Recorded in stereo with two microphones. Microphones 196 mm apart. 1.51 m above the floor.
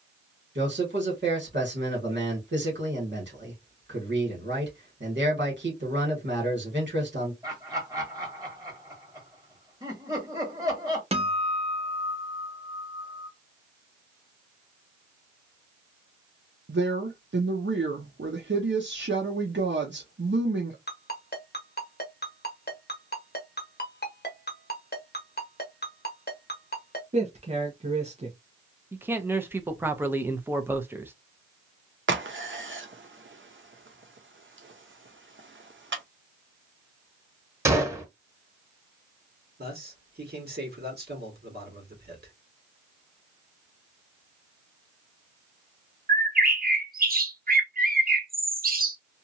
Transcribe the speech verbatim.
Joseph was a fair specimen of a man physically and mentally, could read and write, and thereby keep the run of matters of interest on... There, in the rear, were the hideous, shadowy gods, looming... Fifth characteristic. You can't nurse people properly in four posters. Thus, he came safe without stumble to the bottom of the pit.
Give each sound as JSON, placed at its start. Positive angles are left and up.
{"t": 0.6, "sound": "a man speaking", "side_deg": -65, "distance_m": 1.8}
{"t": 7.4, "sound": "laughter", "side_deg": -15, "distance_m": 1.8}
{"t": 11.1, "sound": "a guitar", "side_deg": -30, "distance_m": 0.6}
{"t": 16.7, "sound": "a woman speaking", "side_deg": -70, "distance_m": 0.6}
{"t": 20.9, "sound": "a ringtone", "side_deg": 55, "distance_m": 1.0}
{"t": 27.1, "sound": "a man speaking", "side_deg": -35, "distance_m": 0.8}
{"t": 28.9, "sound": "a man speaking", "side_deg": -10, "distance_m": 0.6}
{"t": 32.1, "sound": "a crack", "side_deg": -75, "distance_m": 0.7}
{"t": 37.6, "sound": "a gunshot", "side_deg": -15, "distance_m": 0.9}
{"t": 39.6, "sound": "a man speaking", "side_deg": -55, "distance_m": 1.5}
{"t": 46.1, "sound": "a bird", "side_deg": -50, "distance_m": 0.7}